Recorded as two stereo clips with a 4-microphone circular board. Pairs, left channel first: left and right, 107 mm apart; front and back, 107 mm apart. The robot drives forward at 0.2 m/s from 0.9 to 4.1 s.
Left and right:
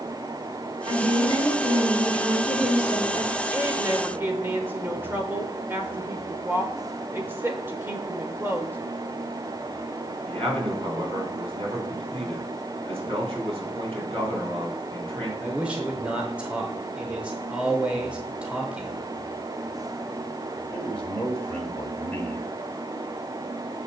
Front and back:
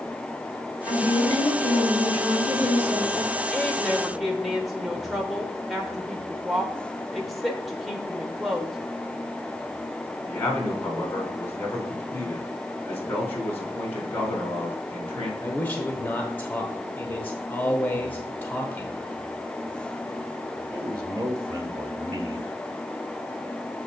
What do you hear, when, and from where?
0.9 s a woman speaking: 60° right, 4 m; by 3.4 s 70° right, 3.5 m
3.5 s a woman speaking: 75° right, 1.0 m; by 8.8 s 95° right, 1.0 m
10.3 s a man speaking: 65° right, 4 m
15.4 s a man speaking: 35° right, 0.9 m
20.7 s a man speaking: 170° left, 1.1 m